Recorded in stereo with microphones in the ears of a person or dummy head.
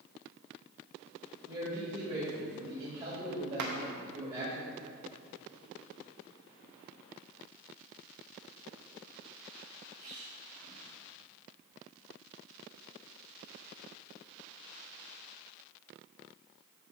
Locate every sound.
1.4 s a man speaking: 30° right (ahead or behind), 1.9 m
3.6 s a clap: 60° right (ahead or behind), 0.9 m
10.0 s a squeak: 45° right (ahead or behind), 3 m